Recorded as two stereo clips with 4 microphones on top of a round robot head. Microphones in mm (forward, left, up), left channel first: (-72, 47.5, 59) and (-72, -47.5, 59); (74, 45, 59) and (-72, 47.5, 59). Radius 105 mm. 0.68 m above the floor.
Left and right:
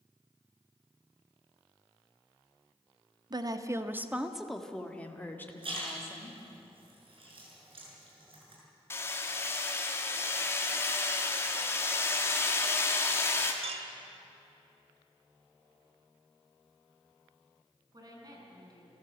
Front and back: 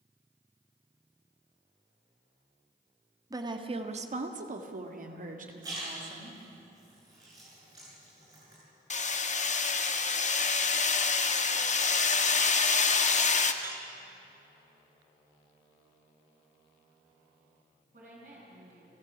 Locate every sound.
3.3 s a woman speaking: 120° right, 1.6 m; by 6.4 s 150° left, 3.5 m
5.6 s a splash: 110° right, 7.5 m
8.9 s hammering: 25° left, 1.3 m
13.6 s a clink: 105° right, 1.3 m
17.9 s a woman speaking: 135° right, 6.5 m